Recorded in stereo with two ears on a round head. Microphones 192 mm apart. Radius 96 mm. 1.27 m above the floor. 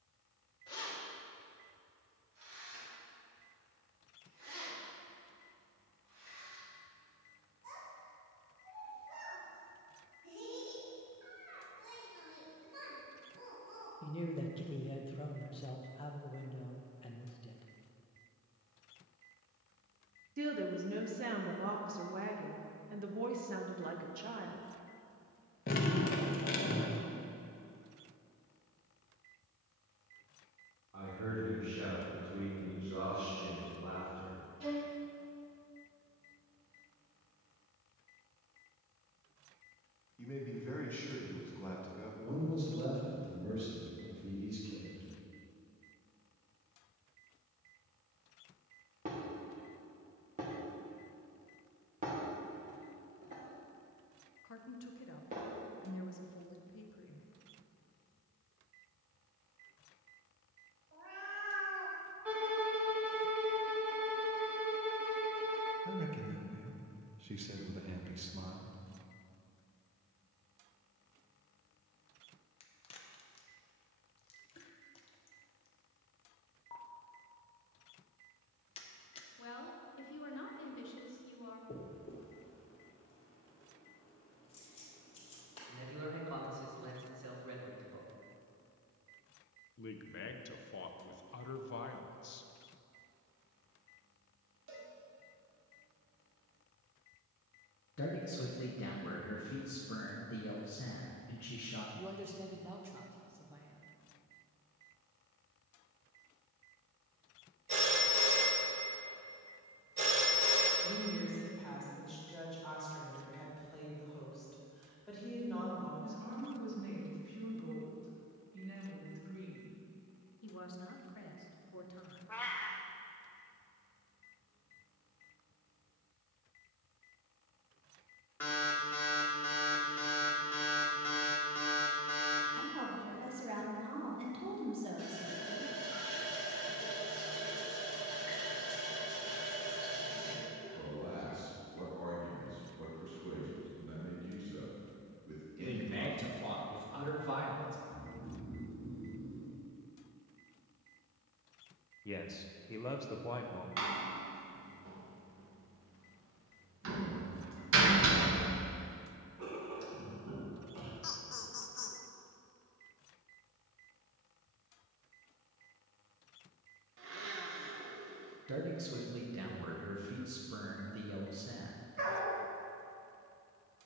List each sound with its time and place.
0.7 s keys jangling: 25° left (ahead or behind), 1.6 m; by 6.7 s 70° right (ahead or behind), 5.5 m
7.6 s a child speaking: 85° right, 2.5 m
14.0 s a man speaking: 25° left (ahead or behind), 0.7 m
20.4 s a woman speaking: 40° right (ahead or behind), 0.6 m
25.7 s dripping: 40° left (ahead or behind), 0.7 m
30.9 s a man speaking: 80° right, 2.5 m
34.6 s a violin: 30° right (ahead or behind), 1.5 m
40.2 s a man speaking: 10° left (ahead or behind), 1.3 m
42.2 s a man speaking: 45° right (ahead or behind), 2.5 m
49.0 s dishes clattering: 35° right (ahead or behind), 1.3 m
54.4 s a woman speaking: 60° left (ahead or behind), 0.7 m
60.9 s a cat meowing: 45° right (ahead or behind), 1.6 m
62.2 s a violin: 5° right (ahead or behind), 0.5 m
65.8 s a man speaking: 30° right (ahead or behind), 0.8 m
72.6 s a crack: 25° left (ahead or behind), 0.6 m
79.4 s a woman speaking: 60° left (ahead or behind), 0.9 m
81.7 s a dropped coin: 30° left (ahead or behind), 2.0 m
85.7 s a man speaking: 80° right, 1.7 m
89.8 s a man speaking: 55° left (ahead or behind), 0.5 m
94.7 s a cowbell: 60° right (ahead or behind), 1.4 m
98.0 s a man speaking: 55° left (ahead or behind), 0.7 m
102.0 s a man speaking: 10° right (ahead or behind), 0.8 m
107.7 s a phone ringing: 35° right (ahead or behind), 0.8 m
110.8 s a woman speaking: 5° left (ahead or behind), 2.5 m
116.0 s a woman speaking: 50° right (ahead or behind), 2.5 m
120.4 s a woman speaking: 75° left (ahead or behind), 0.8 m
122.3 s a cat meowing: 10° left (ahead or behind), 0.5 m
128.4 s an alarm: 10° left (ahead or behind), 1.6 m
132.6 s a woman speaking: 25° right (ahead or behind), 1.0 m
135.0 s a running tap: 80° right, 1.9 m
140.8 s a man speaking: 80° right, 1.9 m
145.6 s a man speaking: 55° right (ahead or behind), 2 m
147.8 s snoring: 60° right (ahead or behind), 2.5 m
152.1 s a man speaking: 15° left (ahead or behind), 0.5 m
153.8 s a door slam: 65° right (ahead or behind), 1.0 m
159.4 s writing: 80° right, 1.6 m
161.0 s laughter: 70° left (ahead or behind), 0.7 m
167.0 s a blender: 60° right (ahead or behind), 0.8 m
168.5 s a man speaking: 70° right (ahead or behind), 0.8 m
172.0 s a dog barking: 45° right (ahead or behind), 2.5 m